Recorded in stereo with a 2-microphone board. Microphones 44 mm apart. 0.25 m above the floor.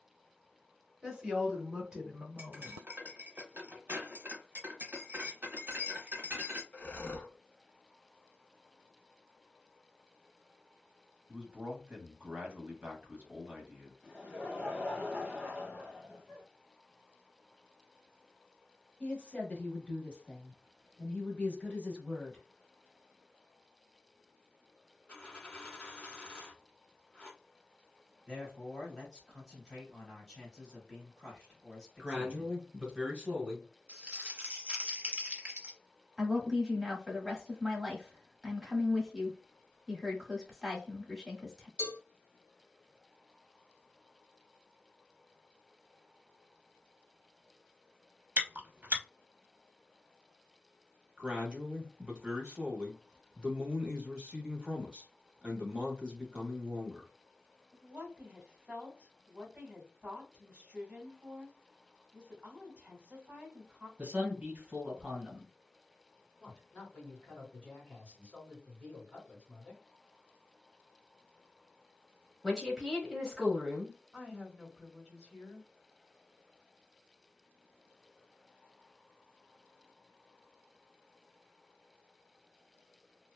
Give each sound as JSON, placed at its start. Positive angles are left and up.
{"t": 1.0, "sound": "a woman speaking", "side_deg": -20, "distance_m": 1.1}
{"t": 2.4, "sound": "cutlery clinking", "side_deg": -45, "distance_m": 0.8}
{"t": 6.7, "sound": "breathing", "side_deg": 40, "distance_m": 0.6}
{"t": 11.3, "sound": "a man speaking", "side_deg": -30, "distance_m": 1.2}
{"t": 14.0, "sound": "laughter", "side_deg": -30, "distance_m": 1.0}
{"t": 19.0, "sound": "a woman speaking", "side_deg": 30, "distance_m": 1.0}
{"t": 25.1, "sound": "a dropped coin", "side_deg": 25, "distance_m": 1.0}
{"t": 28.3, "sound": "a man speaking", "side_deg": 10, "distance_m": 1.6}
{"t": 32.0, "sound": "a man speaking", "side_deg": -25, "distance_m": 1.4}
{"t": 33.9, "sound": "crumpling", "side_deg": -30, "distance_m": 0.7}
{"t": 36.2, "sound": "a woman speaking", "side_deg": -5, "distance_m": 1.2}
{"t": 41.8, "sound": "a cowbell", "side_deg": 25, "distance_m": 1.7}
{"t": 48.4, "sound": "chewing", "side_deg": -45, "distance_m": 0.6}
{"t": 51.2, "sound": "a man speaking", "side_deg": -25, "distance_m": 1.0}
{"t": 57.7, "sound": "a woman speaking", "side_deg": -20, "distance_m": 1.4}
{"t": 64.0, "sound": "a man speaking", "side_deg": -30, "distance_m": 1.4}
{"t": 66.4, "sound": "a man speaking", "side_deg": 25, "distance_m": 1.3}
{"t": 72.4, "sound": "a woman speaking", "side_deg": -15, "distance_m": 1.1}
{"t": 74.1, "sound": "a woman speaking", "side_deg": -20, "distance_m": 1.5}